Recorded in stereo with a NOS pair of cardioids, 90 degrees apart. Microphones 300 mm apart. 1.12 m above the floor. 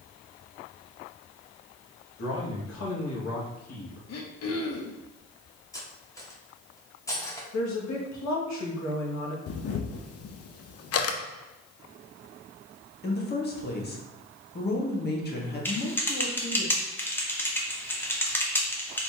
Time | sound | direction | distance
2.2 | a man speaking | 45° left | 2 m
4.1 | throat clearing | 55° left | 1.0 m
5.7 | cutlery clinking | 10° left | 1.2 m
7.5 | a woman speaking | 65° left | 1.8 m
9.5 | a camera shutter | 55° left | 0.7 m
13.0 | a woman speaking | 35° left | 1.6 m
15.7 | typing on a keyboard | 5° left | 1.1 m